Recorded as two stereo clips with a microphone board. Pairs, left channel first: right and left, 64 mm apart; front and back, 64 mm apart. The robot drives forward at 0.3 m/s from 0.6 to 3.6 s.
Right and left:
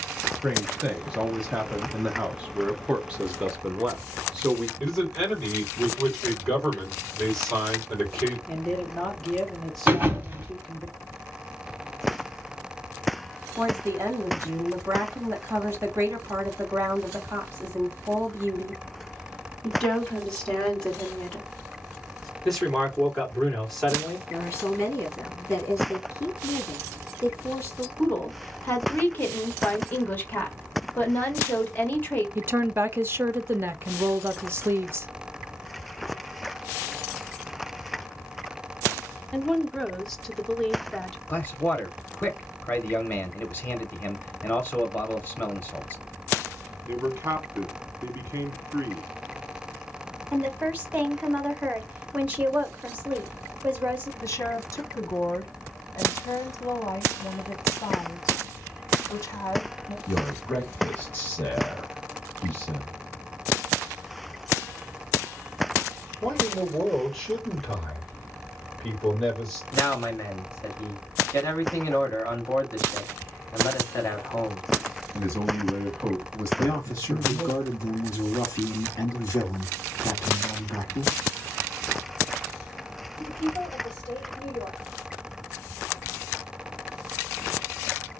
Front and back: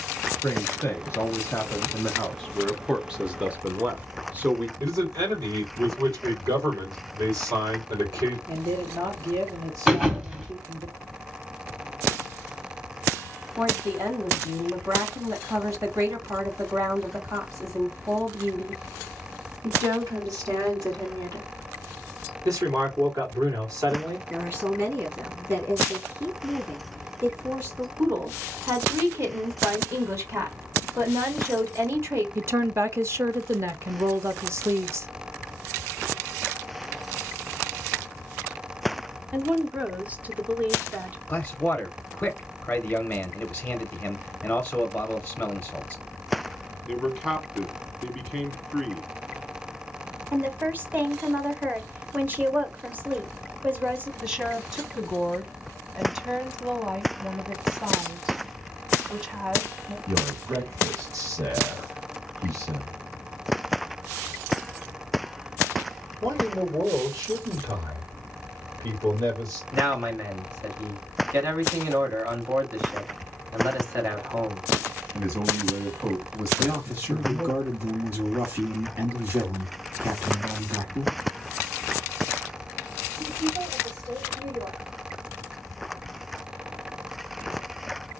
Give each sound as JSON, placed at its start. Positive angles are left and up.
{"t": 0.4, "sound": "a man speaking", "azimuth_deg": 15, "distance_m": 0.9}
{"t": 4.8, "sound": "a man speaking", "azimuth_deg": -160, "distance_m": 2.5}
{"t": 8.5, "sound": "a man speaking", "azimuth_deg": -175, "distance_m": 1.7}
{"t": 9.9, "sound": "a thud", "azimuth_deg": 115, "distance_m": 1.0}
{"t": 13.6, "sound": "a woman speaking", "azimuth_deg": 140, "distance_m": 1.7}
{"t": 19.6, "sound": "a woman speaking", "azimuth_deg": -165, "distance_m": 1.9}
{"t": 22.4, "sound": "a man speaking", "azimuth_deg": -175, "distance_m": 2.0}
{"t": 24.3, "sound": "a woman speaking", "azimuth_deg": -135, "distance_m": 2.0}
{"t": 28.0, "sound": "a woman speaking", "azimuth_deg": -145, "distance_m": 1.1}
{"t": 32.4, "sound": "a woman speaking", "azimuth_deg": 140, "distance_m": 0.5}
{"t": 39.3, "sound": "a woman speaking", "azimuth_deg": -170, "distance_m": 0.5}
{"t": 41.3, "sound": "a man speaking", "azimuth_deg": -55, "distance_m": 0.5}
{"t": 46.9, "sound": "a man speaking", "azimuth_deg": 105, "distance_m": 0.9}
{"t": 50.3, "sound": "a woman speaking", "azimuth_deg": 140, "distance_m": 0.9}
{"t": 54.2, "sound": "a woman speaking", "azimuth_deg": -110, "distance_m": 0.8}
{"t": 60.1, "sound": "a man speaking", "azimuth_deg": -150, "distance_m": 1.2}
{"t": 66.2, "sound": "a man speaking", "azimuth_deg": -175, "distance_m": 2.0}
{"t": 69.7, "sound": "a man speaking", "azimuth_deg": -135, "distance_m": 1.5}
{"t": 75.1, "sound": "a man speaking", "azimuth_deg": 135, "distance_m": 1.6}
{"t": 76.6, "sound": "a man speaking", "azimuth_deg": -125, "distance_m": 2.0}
{"t": 83.2, "sound": "a woman speaking", "azimuth_deg": -165, "distance_m": 3.0}